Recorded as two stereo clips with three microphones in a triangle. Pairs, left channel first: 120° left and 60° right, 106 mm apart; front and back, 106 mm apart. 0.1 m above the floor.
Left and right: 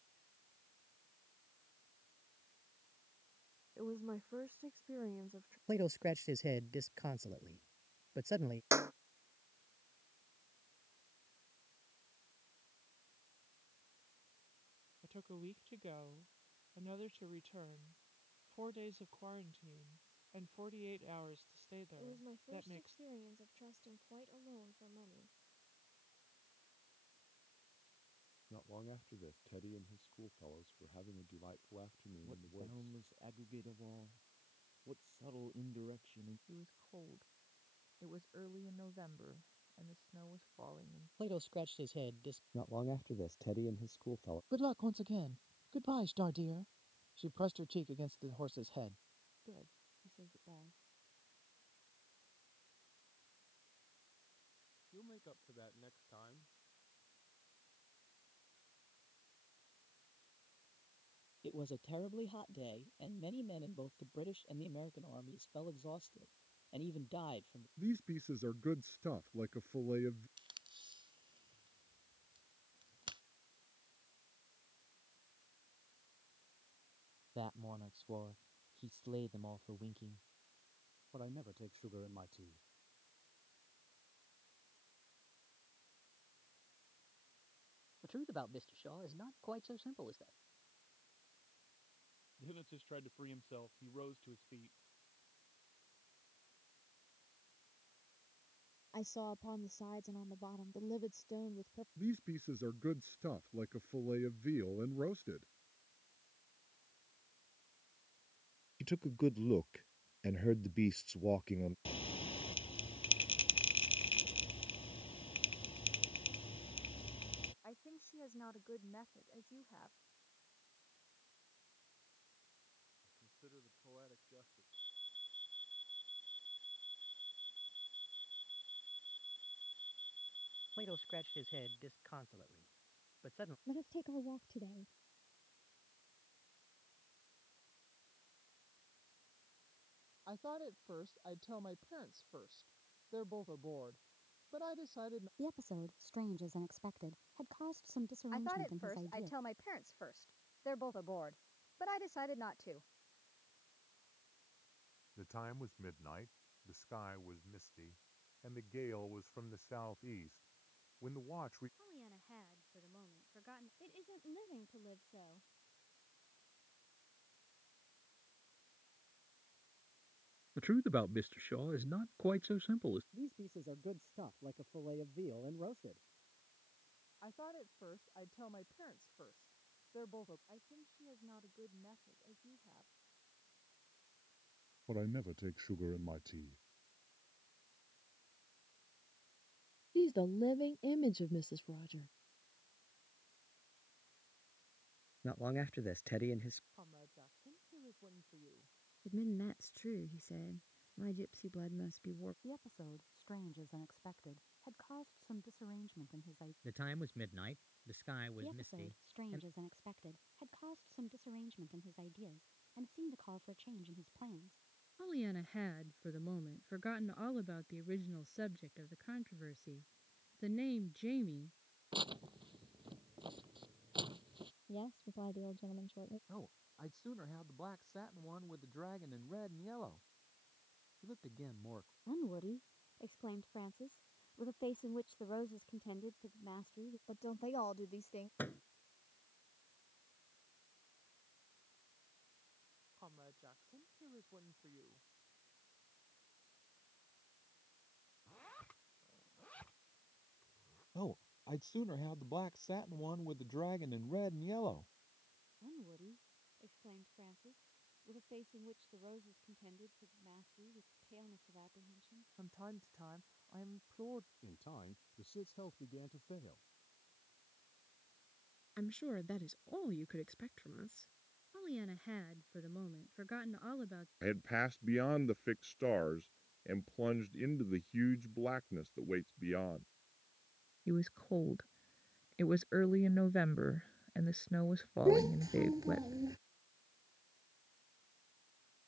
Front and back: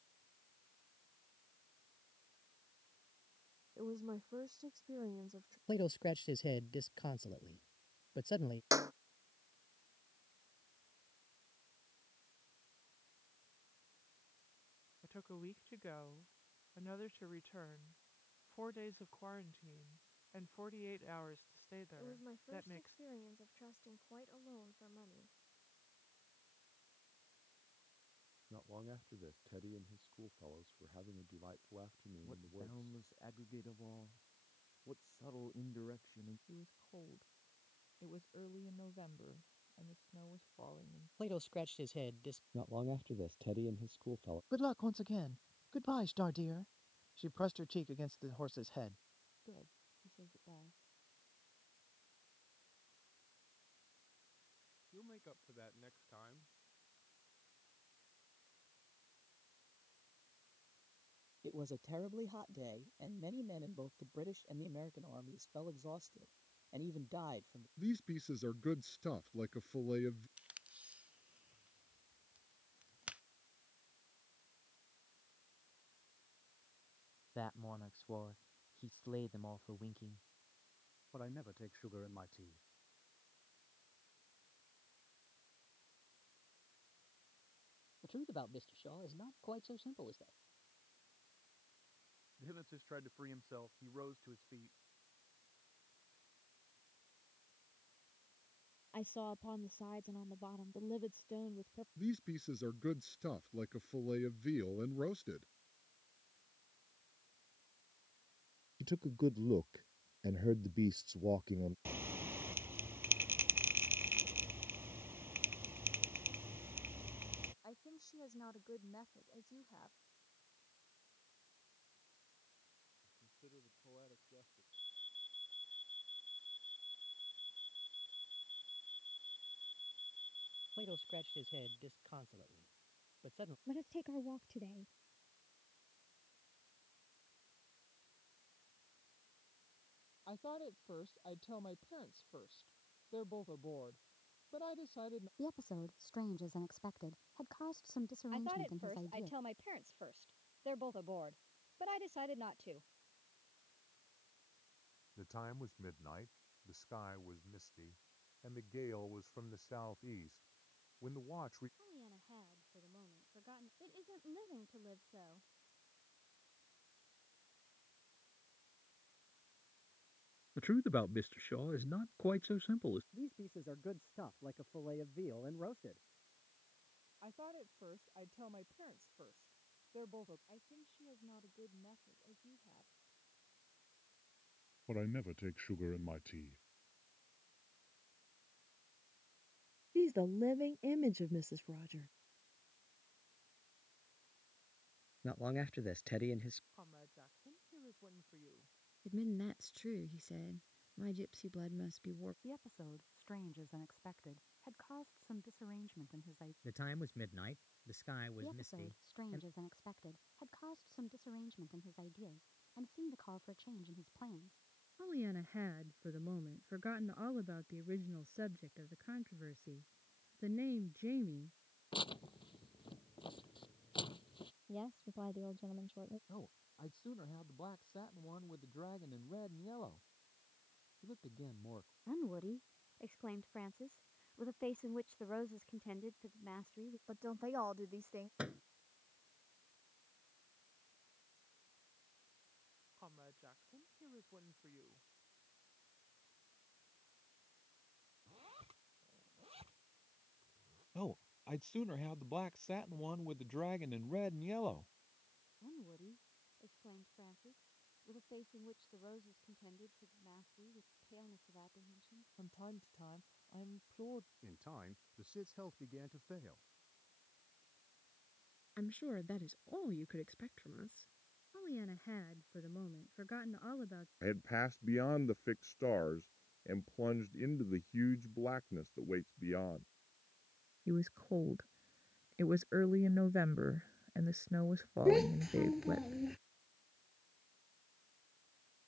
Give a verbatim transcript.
It was my first experience of... Plato scratched his head disconsolately, but suddenly... It took a week to go, another to return, four days of quarantine, and forty-eight hours to stay there. It was my first makes... experience of trusting quite alone for money. Not long after this, Teddy and his schoolfellows were having a delightful afternoon what in the woods. What boundless aggregate of all? What subtle indirection? It was cold. It was early in November, and the snow was falling. And Plato scratched his head. Dis- Not long after this, Teddy and his schoolfellows... Good luck once again. Goodbye, Star dear. She pressed her cheek against the horse's head. Good. He said goodbye. You'll make up for that next time. It was a terribly hot day, and many men in both the British and the American armies fell exhausted, and even died from... These pieces are good stuff, like a fillet of... That monarch swore he'd slay them all for winking. But I never take sugar in my tea. The truth about Mister Shaw is not quite so simple as that. The hypnotist tried to free himself. He rose to his feet. I saw upon the sides and on the bottom the livid stone with purple... These pieces are good stuff, like a fillet of veal and roasted. He took a good look and heard the beasts walking on... I think she has not a good method, as you have. Consider the poetic justice. Plato scratched his head disconsolately, but suddenly... Let us take our walk today. I thought at first I'd tell my parents first. They're both aboard. But I decided... The episode, strange as unexpected, had caused some disarrangement in his idea. I thought at first I'd tell my parents first. They're both aboard. But I decided not to. The time was midnight, the sky was misty, and the gale was from the southeast. When the watch... Re- Pollyanna had, for the moment, forgotten it isn't living to live so. The truth about Mister Shaw is not quite so simple as... These pieces are good stuff, like a fillet of veal and roasted. I thought at first I'd tell my parents first. They're both... A- I think she has not a good method, as you have. But I never take sugar in my tea. She's the living image of Missus Roger. Not long after this, Teddy and his... Comrade Jackson, here is one for you. Admitting that's true, he said. My gypsy blood must be warped. The episode, strange as unexpected, had caused some disarrangement in his idea. The time was midnight, the sky was the episode, misty. Strange and... as unexpected, had caused some disarrangement in his ideas, and seemed to call for a change in his plans. Pollyanna had, for the moment, forgotten all about the original subject of the controversy. The name Jamie... Yes, replied the old gentleman shortly. Oh, I'd sooner have the black satin one with the dragon in red and yellow. He looked again more... Unwoody, exclaimed Francis, with a face in which the roses contended for the mastery. But don't they all do these things? Comrade Jackson, here is one for you. Oh, I'd sooner have the black satin one with the dragon in red and yellow. Unwoody, exclaimed Francis, with a face in which the roses contended for the mastery with paleness of apprehension. From time to time, I implored... In time, the Cid's health began to fail. I'm sure that is all you could expect from us. Pollyanna had, for the moment, forgotten all about... I had passed beyond the fixed stars and plunged into the huge blackness that waits beyond. It was cold. It was early in November, and the snow was falling in big wet...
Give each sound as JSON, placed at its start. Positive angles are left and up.
{"t": 3.8, "sound": "a woman speaking", "azimuth_deg": -130}
{"t": 5.7, "sound": "a man speaking", "azimuth_deg": -10}
{"t": 8.7, "sound": "a clap", "azimuth_deg": -125}
{"t": 15.0, "sound": "a woman speaking", "azimuth_deg": -70}
{"t": 22.0, "sound": "a woman speaking", "azimuth_deg": -70}
{"t": 28.5, "sound": "a man speaking", "azimuth_deg": 140}
{"t": 32.2, "sound": "a man speaking", "azimuth_deg": -55}
{"t": 36.5, "sound": "a woman speaking", "azimuth_deg": -15}
{"t": 41.2, "sound": "a man speaking", "azimuth_deg": -85}
{"t": 42.5, "sound": "a man speaking", "azimuth_deg": 165}
{"t": 44.5, "sound": "a man speaking", "azimuth_deg": -80}
{"t": 49.5, "sound": "a woman speaking", "azimuth_deg": -30}
{"t": 54.9, "sound": "a man speaking", "azimuth_deg": 75}
{"t": 61.4, "sound": "a woman speaking", "azimuth_deg": 135}
{"t": 67.8, "sound": "a man speaking", "azimuth_deg": -90}
{"t": 70.4, "sound": "tape being pulled", "azimuth_deg": -100}
{"t": 77.3, "sound": "a man speaking", "azimuth_deg": -75}
{"t": 81.1, "sound": "a man speaking", "azimuth_deg": -75}
{"t": 88.0, "sound": "a man speaking", "azimuth_deg": 20}
{"t": 92.4, "sound": "a man speaking", "azimuth_deg": 125}
{"t": 98.9, "sound": "a woman speaking", "azimuth_deg": 70}
{"t": 102.0, "sound": "a man speaking", "azimuth_deg": -95}
{"t": 108.8, "sound": "a man speaking", "azimuth_deg": -155}
{"t": 111.8, "sound": "a bell", "azimuth_deg": 115}
{"t": 117.6, "sound": "a woman speaking", "azimuth_deg": 50}
{"t": 123.0, "sound": "a man speaking", "azimuth_deg": 5}
{"t": 124.7, "sound": "an alarm", "azimuth_deg": -85}
{"t": 130.8, "sound": "a man speaking", "azimuth_deg": -165}
{"t": 133.7, "sound": "a woman speaking", "azimuth_deg": 90}
{"t": 140.3, "sound": "a woman speaking", "azimuth_deg": -15}
{"t": 145.4, "sound": "a woman speaking", "azimuth_deg": -40}
{"t": 148.3, "sound": "a woman speaking", "azimuth_deg": 180}
{"t": 155.2, "sound": "a man speaking", "azimuth_deg": 55}
{"t": 161.8, "sound": "a woman speaking", "azimuth_deg": -145}
{"t": 163.8, "sound": "a woman speaking", "azimuth_deg": 135}
{"t": 170.6, "sound": "a man speaking", "azimuth_deg": -25}
{"t": 173.1, "sound": "a man speaking", "azimuth_deg": -70}
{"t": 177.2, "sound": "a woman speaking", "azimuth_deg": 165}
{"t": 180.5, "sound": "a woman speaking", "azimuth_deg": -5}
{"t": 184.9, "sound": "a man speaking", "azimuth_deg": -70}
{"t": 189.9, "sound": "a woman speaking", "azimuth_deg": 130}
{"t": 195.2, "sound": "a man speaking", "azimuth_deg": 65}
{"t": 196.7, "sound": "a woman speaking", "azimuth_deg": -95}
{"t": 199.1, "sound": "a woman speaking", "azimuth_deg": 100}
{"t": 202.4, "sound": "a woman speaking", "azimuth_deg": 70}
{"t": 206.6, "sound": "a man speaking", "azimuth_deg": -15}
{"t": 208.4, "sound": "a woman speaking", "azimuth_deg": -45}
{"t": 215.0, "sound": "a woman speaking", "azimuth_deg": -145}
{"t": 221.9, "sound": "tearing paper", "azimuth_deg": -30}
{"t": 224.7, "sound": "a woman speaking", "azimuth_deg": 100}
{"t": 226.3, "sound": "a man speaking", "azimuth_deg": 35}
{"t": 232.1, "sound": "a woman speaking", "azimuth_deg": 80}
{"t": 237.1, "sound": "a woman speaking", "azimuth_deg": 115}
{"t": 238.4, "sound": "a microwave", "azimuth_deg": 130}
{"t": 243.0, "sound": "a woman speaking", "azimuth_deg": -115}
{"t": 248.3, "sound": "a zipper", "azimuth_deg": -165}
{"t": 250.9, "sound": "a man speaking", "azimuth_deg": 80}
{"t": 255.6, "sound": "a woman speaking", "azimuth_deg": -45}
{"t": 262.4, "sound": "a woman speaking", "azimuth_deg": 0}
{"t": 264.4, "sound": "a man speaking", "azimuth_deg": 100}
{"t": 268.8, "sound": "a woman speaking", "azimuth_deg": 50}
{"t": 271.5, "sound": "a woman speaking", "azimuth_deg": 10}
{"t": 274.2, "sound": "a man speaking", "azimuth_deg": 25}
{"t": 280.9, "sound": "a woman speaking", "azimuth_deg": -170}
{"t": 285.1, "sound": "a child speaking", "azimuth_deg": -95}